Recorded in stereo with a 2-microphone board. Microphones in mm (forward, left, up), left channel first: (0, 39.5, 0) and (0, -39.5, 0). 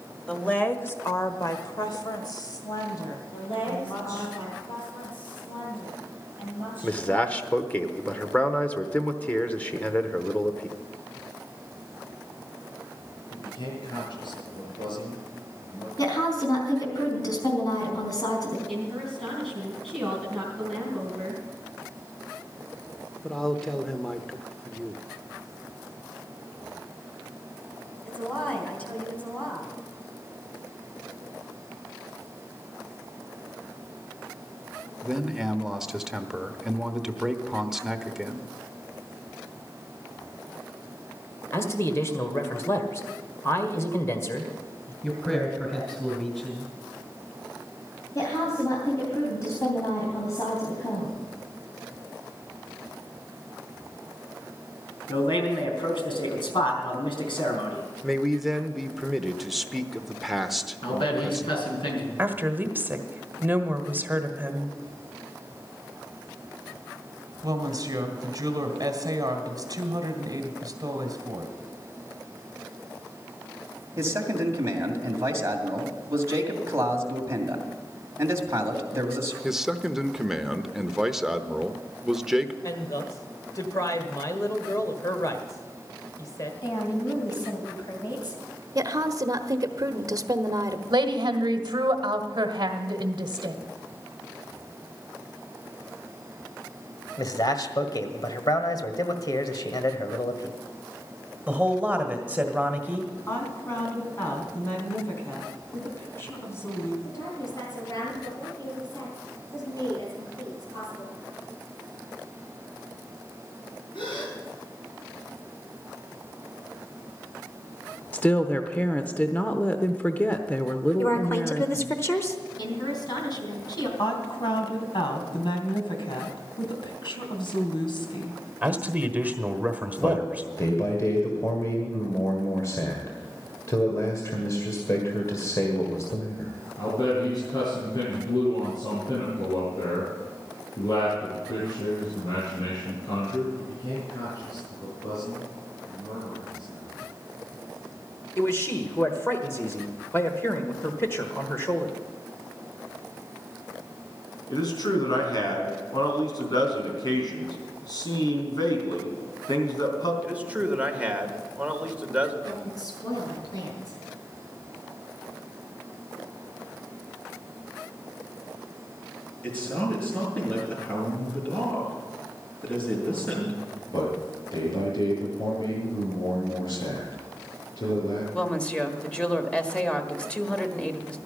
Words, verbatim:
The legs are by preference slender. The legs are by preference slender. And much Missus Ashe spoke gaily, but her brown eyes were dim with tears as she ended her little appeal. You became conscious of what bosom. Yet Hans did not think it prudent to spend the night upon the sides of the... In her astonishment, she all but knocked the lamp over. But I'll tell him I took it for you. It's a lie. I tell you it's a lie. Then Ham lost his temper and wanted to break Ponce's neck again. As to the additional reference letters, I is a condenser. Your prayer perhaps will reach him. Yet Hans did not think it prudent to spend the night on the sides of the cone. No layman may approach the sacred spot out of mystic ceremony. May we then be permitted to speak of the past? I'll bet he's custom thinking. After Leipzig, no more was heard of him. Well, monsieur, the jeweler of S A R gives two hundred eighty pistoles for it. His second in command and vice admiral was Jacob Claus Lupenda, and as pilot there was a... His second in command and vice admiral was Jacob... And thus deprived my little girl of her rights, he said. They are removed, Senator Privates. Yet Hans did not think it prudent to spend the night of... Lady Henry threw out her hand in disdain. Missus Ashe spoke gaily, but her brown eyes were dim with tears as she ended her little appeal. The whole lot of it, said Ronicky. I crowded out the Magnificat with a picture of Zulu. The darkness that surrounds the whole game set was made as complete as possible. Still, their parents did not let them forget they were little. You are acquainted with the scriptures? In her astonishment, she... I crowded out the Magnificat with a picture of Zaluski. As to the additional reference letters... Day by day, the poor maiden grew more and more sad, till at last her mistress begged her to say what was the matter. I'll bet he's custom pinning blue on some pinnacle up there. He laughed at the picture, his imagination conjured. He became conscious of a buzzing and murmuring sound. It was she who had frightened Zizi by appearing with her pitcher on her shoulder. It is true that I had, on at least a dozen occasions, seen vaguely things that puppet. It is true that I had, on at least a dozen. Don't spoil my plans. It sounded something like the howling of a dog, but as they listened... But day by day the poor maiden grew more and more sad. Till at last... Well, monsieur, the jeweler of S A R gives two hundred eighty...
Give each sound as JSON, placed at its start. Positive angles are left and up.
{"t": 0.3, "sound": "a woman speaking", "side_deg": 15, "distance_m": 1.7}
{"t": 3.3, "sound": "a woman speaking", "side_deg": 85, "distance_m": 8.0}
{"t": 6.8, "sound": "a man speaking", "side_deg": 15, "distance_m": 1.1}
{"t": 13.3, "sound": "a man speaking", "side_deg": 70, "distance_m": 7.0}
{"t": 16.0, "sound": "a woman speaking", "side_deg": 45, "distance_m": 4.5}
{"t": 18.7, "sound": "a woman speaking", "side_deg": 0, "distance_m": 3.0}
{"t": 23.2, "sound": "a man speaking", "side_deg": 5, "distance_m": 0.9}
{"t": 28.1, "sound": "a woman speaking", "side_deg": 15, "distance_m": 3.5}
{"t": 35.0, "sound": "a man speaking", "side_deg": -5, "distance_m": 1.1}
{"t": 41.5, "sound": "a man speaking", "side_deg": 30, "distance_m": 1.9}
{"t": 45.0, "sound": "a man speaking", "side_deg": 10, "distance_m": 2.5}
{"t": 48.1, "sound": "a woman speaking", "side_deg": 40, "distance_m": 3.0}
{"t": 55.1, "sound": "a man speaking", "side_deg": 75, "distance_m": 4.0}
{"t": 58.0, "sound": "a man speaking", "side_deg": -5, "distance_m": 0.9}
{"t": 60.8, "sound": "a man speaking", "side_deg": 70, "distance_m": 5.5}
{"t": 62.2, "sound": "a woman speaking", "side_deg": -25, "distance_m": 1.3}
{"t": 67.4, "sound": "a woman speaking", "side_deg": -50, "distance_m": 2.5}
{"t": 74.0, "sound": "a man speaking", "side_deg": -35, "distance_m": 2.0}
{"t": 79.4, "sound": "a man speaking", "side_deg": -5, "distance_m": 0.8}
{"t": 82.6, "sound": "a woman speaking", "side_deg": 40, "distance_m": 1.7}
{"t": 86.6, "sound": "a woman speaking", "side_deg": 55, "distance_m": 2.5}
{"t": 88.8, "sound": "a woman speaking", "side_deg": -45, "distance_m": 1.1}
{"t": 90.9, "sound": "a woman speaking", "side_deg": -55, "distance_m": 1.5}
{"t": 97.2, "sound": "a man speaking", "side_deg": 50, "distance_m": 1.6}
{"t": 101.5, "sound": "a man speaking", "side_deg": -5, "distance_m": 1.6}
{"t": 103.3, "sound": "a woman speaking", "side_deg": 30, "distance_m": 3.5}
{"t": 107.0, "sound": "a woman speaking", "side_deg": 45, "distance_m": 7.0}
{"t": 113.9, "sound": "a gasp", "side_deg": 75, "distance_m": 8.0}
{"t": 118.1, "sound": "a woman speaking", "side_deg": 20, "distance_m": 0.8}
{"t": 121.0, "sound": "a woman speaking", "side_deg": 30, "distance_m": 0.9}
{"t": 122.6, "sound": "a woman speaking", "side_deg": 50, "distance_m": 3.5}
{"t": 124.0, "sound": "a woman speaking", "side_deg": 70, "distance_m": 3.0}
{"t": 128.6, "sound": "a man speaking", "side_deg": -20, "distance_m": 1.3}
{"t": 130.0, "sound": "a man speaking", "side_deg": 40, "distance_m": 2.0}
{"t": 136.8, "sound": "a man speaking", "side_deg": 50, "distance_m": 7.5}
{"t": 143.6, "sound": "a man speaking", "side_deg": 45, "distance_m": 6.0}
{"t": 148.4, "sound": "a man speaking", "side_deg": 30, "distance_m": 1.3}
{"t": 154.5, "sound": "a man speaking", "side_deg": 50, "distance_m": 4.5}
{"t": 160.2, "sound": "a man speaking", "side_deg": -20, "distance_m": 1.6}
{"t": 162.4, "sound": "a woman speaking", "side_deg": 45, "distance_m": 5.5}
{"t": 169.4, "sound": "a man speaking", "side_deg": 15, "distance_m": 7.0}
{"t": 173.9, "sound": "a man speaking", "side_deg": 60, "distance_m": 7.5}
{"t": 178.3, "sound": "a woman speaking", "side_deg": 15, "distance_m": 1.4}